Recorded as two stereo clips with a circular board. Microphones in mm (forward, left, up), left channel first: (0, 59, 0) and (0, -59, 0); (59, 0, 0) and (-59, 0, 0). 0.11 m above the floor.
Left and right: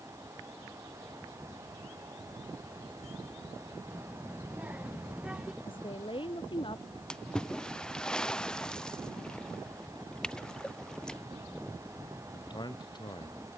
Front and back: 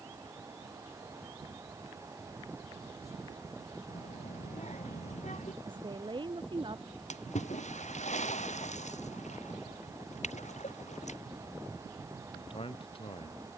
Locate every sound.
3.9 s a child speaking: 15° right; by 5.5 s 5° right
5.7 s a woman speaking: 135° left
7.1 s a splash: 5° left
12.3 s a man speaking: 40° left